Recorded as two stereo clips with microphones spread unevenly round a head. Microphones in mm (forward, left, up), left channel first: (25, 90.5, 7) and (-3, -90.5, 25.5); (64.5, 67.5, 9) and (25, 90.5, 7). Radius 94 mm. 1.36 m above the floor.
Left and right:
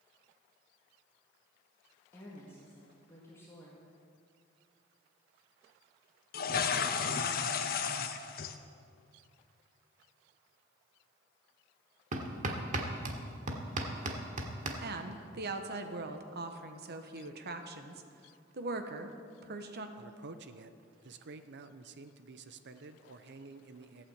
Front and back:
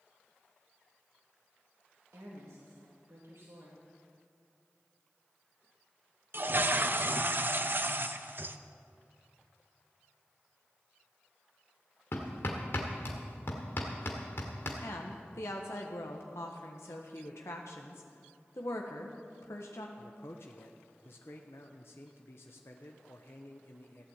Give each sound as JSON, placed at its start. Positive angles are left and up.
{"t": 2.1, "sound": "a woman speaking", "azimuth_deg": 160, "distance_m": 1.8}
{"t": 6.3, "sound": "a toilet flushing", "azimuth_deg": 120, "distance_m": 0.8}
{"t": 12.1, "sound": "hammering", "azimuth_deg": -65, "distance_m": 1.5}
{"t": 14.8, "sound": "a woman speaking", "azimuth_deg": -70, "distance_m": 1.3}
{"t": 20.0, "sound": "a man speaking", "azimuth_deg": -80, "distance_m": 0.8}